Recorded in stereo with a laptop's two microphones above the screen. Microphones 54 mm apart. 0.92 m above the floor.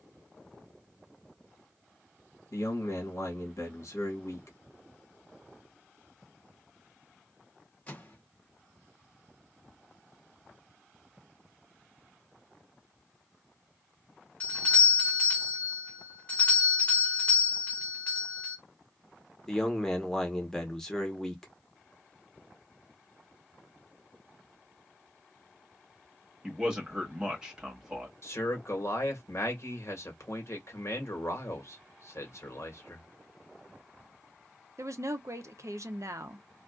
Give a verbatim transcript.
The young man lying in bed was very weak. The young man lying in bed was very weak. He wasn't hurt much, Tom thought. Sir Goliath Maggie has appointed Commander Riles, said Sir Leicester. There was no great occasion now.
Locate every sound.
2.5 s a man speaking: 60° left (ahead or behind), 1.3 m
7.9 s a microwave: 25° left (ahead or behind), 1.0 m
14.4 s a doorbell: 25° left (ahead or behind), 1.3 m
19.5 s a man speaking: 10° left (ahead or behind), 1.0 m
26.4 s a man speaking: 15° right (ahead or behind), 1.1 m
28.2 s a man speaking: 60° left (ahead or behind), 1.2 m
34.8 s a woman speaking: 70° right (ahead or behind), 0.5 m